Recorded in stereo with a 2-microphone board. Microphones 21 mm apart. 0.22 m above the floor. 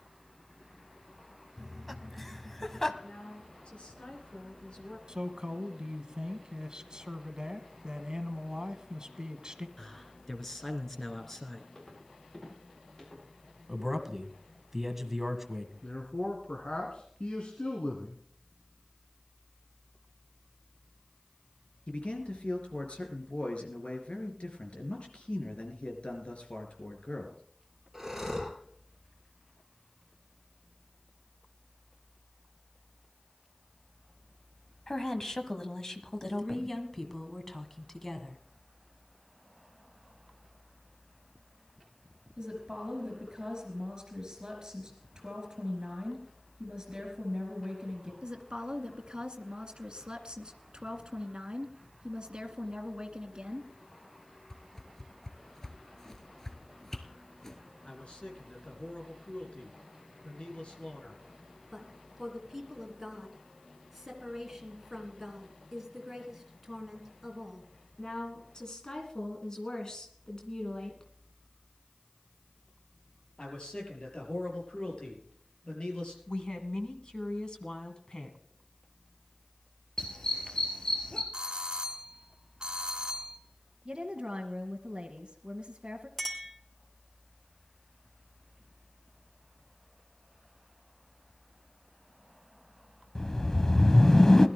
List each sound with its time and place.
1.6 s laughter: 15° right (ahead or behind), 1.2 m; by 2.9 s 20° left (ahead or behind), 1.2 m
3.0 s a woman speaking: 65° left (ahead or behind), 2.5 m
5.1 s a man speaking: 40° right (ahead or behind), 1.3 m
9.8 s a man speaking: 20° left (ahead or behind), 2.5 m
11.8 s footsteps: 25° left (ahead or behind), 6 m
13.7 s a man speaking: 10° right (ahead or behind), 1.8 m
15.8 s a man speaking: 55° left (ahead or behind), 2 m
21.9 s a man speaking: 65° left (ahead or behind), 3.5 m
27.9 s breathing: 5° right (ahead or behind), 5 m
34.9 s a woman speaking: 25° left (ahead or behind), 1.4 m
36.2 s a woman speaking: 15° left (ahead or behind), 1.7 m
42.4 s a woman speaking: 35° right (ahead or behind), 4 m
48.2 s a woman speaking: 45° right (ahead or behind), 2 m
54.5 s a whoosh: 25° left (ahead or behind), 1.2 m
57.8 s a man speaking: 65° left (ahead or behind), 3.5 m
61.7 s a woman speaking: 5° right (ahead or behind), 3 m
68.0 s a woman speaking: 35° left (ahead or behind), 2.5 m
73.4 s a man speaking: 50° left (ahead or behind), 5 m
76.3 s a woman speaking: 45° left (ahead or behind), 2.0 m
80.0 s a dog barking: 30° left (ahead or behind), 2 m
81.3 s a doorbell: 40° right (ahead or behind), 3 m
83.8 s a woman speaking: 45° right (ahead or behind), 1.4 m
86.2 s a clink: 15° left (ahead or behind), 3 m
93.2 s a whoosh: 25° left (ahead or behind), 0.8 m